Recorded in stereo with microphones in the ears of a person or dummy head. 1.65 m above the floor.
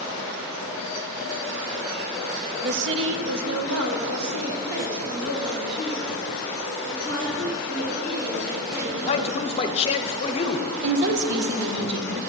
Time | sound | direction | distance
2.6 | a woman speaking | 55° right (ahead or behind) | 0.6 m
9.0 | a man speaking | 35° left (ahead or behind) | 0.8 m
10.8 | a woman speaking | 60° right (ahead or behind) | 1.2 m